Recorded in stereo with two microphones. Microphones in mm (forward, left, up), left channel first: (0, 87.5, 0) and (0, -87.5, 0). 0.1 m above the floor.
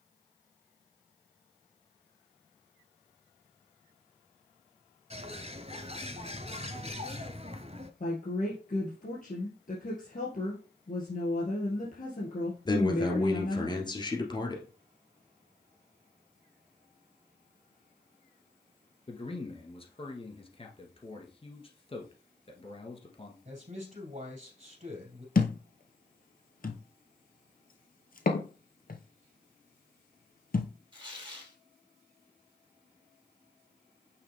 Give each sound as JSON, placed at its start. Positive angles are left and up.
{"t": 5.1, "sound": "a bird", "side_deg": -35, "distance_m": 0.5}
{"t": 8.0, "sound": "a woman speaking", "side_deg": 50, "distance_m": 1.9}
{"t": 12.7, "sound": "a man speaking", "side_deg": 25, "distance_m": 1.7}
{"t": 19.1, "sound": "a man speaking", "side_deg": 35, "distance_m": 1.4}
{"t": 23.4, "sound": "a man speaking", "side_deg": -45, "distance_m": 2.5}
{"t": 25.4, "sound": "a thud", "side_deg": 55, "distance_m": 0.8}
{"t": 30.9, "sound": "tearing paper", "side_deg": -25, "distance_m": 1.6}